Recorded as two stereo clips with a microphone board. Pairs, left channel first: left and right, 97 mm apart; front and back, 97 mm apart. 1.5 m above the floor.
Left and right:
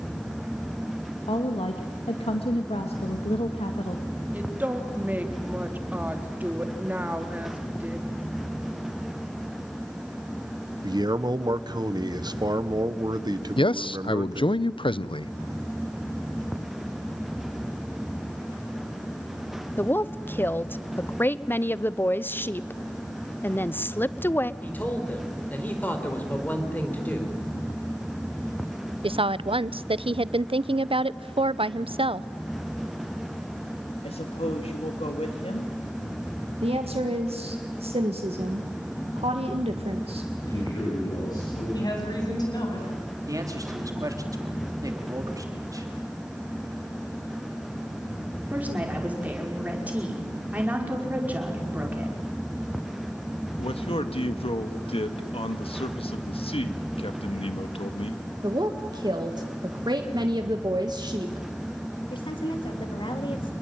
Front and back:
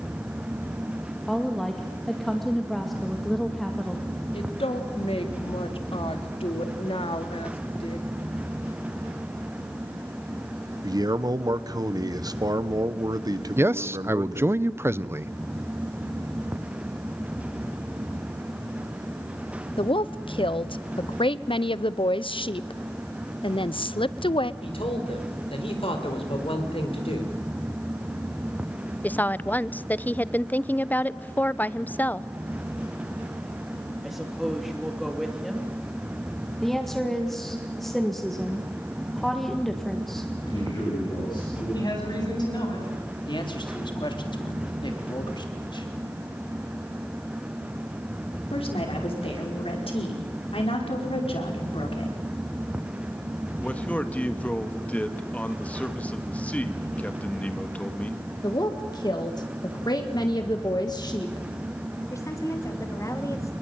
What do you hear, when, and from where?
1.3 s a woman speaking: 90° left, 1.8 m
4.3 s a woman speaking: 15° right, 2.5 m
10.8 s a man speaking: 135° right, 1.1 m
13.6 s a man speaking: 115° left, 0.6 m
19.8 s a woman speaking: 20° left, 0.7 m
24.6 s a man speaking: 20° left, 4.5 m
29.0 s a woman speaking: 70° right, 0.6 m
34.0 s a woman speaking: 90° left, 2.5 m
36.6 s a woman speaking: 85° right, 1.7 m
40.4 s a man speaking: 40° left, 9 m
41.7 s a woman speaking: 45° left, 9 m
43.3 s a man speaking: 35° right, 3.5 m
48.5 s a woman speaking: 15° right, 5.5 m
53.6 s a man speaking: 75° left, 1.9 m
58.4 s a woman speaking: 45° right, 1.7 m
62.1 s a woman speaking: 55° left, 3 m